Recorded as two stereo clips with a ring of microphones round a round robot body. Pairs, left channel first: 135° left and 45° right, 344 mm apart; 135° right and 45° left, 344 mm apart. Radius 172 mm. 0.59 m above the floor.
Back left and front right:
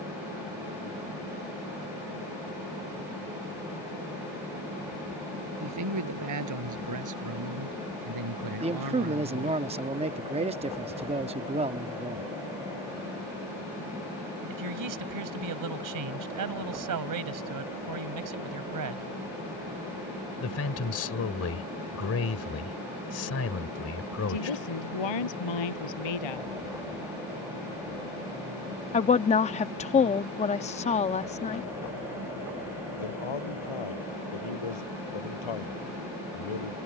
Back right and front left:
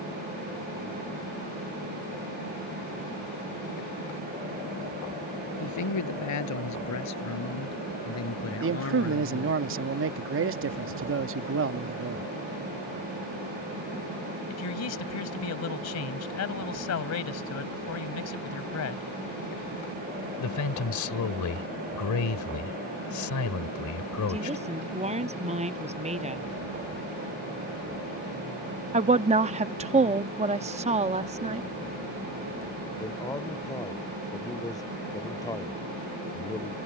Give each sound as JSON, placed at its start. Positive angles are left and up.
{"t": 5.6, "sound": "a man speaking", "azimuth_deg": -90}
{"t": 8.6, "sound": "a man speaking", "azimuth_deg": 20}
{"t": 14.5, "sound": "a man speaking", "azimuth_deg": -85}
{"t": 20.4, "sound": "a man speaking", "azimuth_deg": -175}
{"t": 24.3, "sound": "a woman speaking", "azimuth_deg": 120}
{"t": 28.9, "sound": "a woman speaking", "azimuth_deg": 90}
{"t": 33.0, "sound": "a man speaking", "azimuth_deg": 145}